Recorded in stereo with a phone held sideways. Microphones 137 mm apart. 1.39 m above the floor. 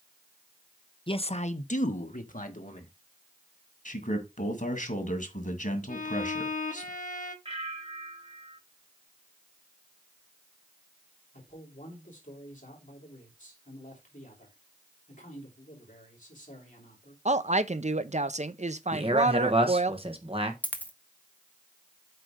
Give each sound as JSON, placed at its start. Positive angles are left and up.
{"t": 1.1, "sound": "a man speaking", "side_deg": 40, "distance_m": 0.7}
{"t": 3.9, "sound": "a man speaking", "side_deg": 75, "distance_m": 2.0}
{"t": 5.9, "sound": "a violin", "side_deg": 80, "distance_m": 1.0}
{"t": 7.5, "sound": "a bell", "side_deg": -50, "distance_m": 1.2}
{"t": 11.3, "sound": "a man speaking", "side_deg": 75, "distance_m": 3.0}
{"t": 17.2, "sound": "a woman speaking", "side_deg": -60, "distance_m": 0.6}
{"t": 18.9, "sound": "a man speaking", "side_deg": -45, "distance_m": 1.4}
{"t": 20.6, "sound": "a dropped coin", "side_deg": 10, "distance_m": 1.0}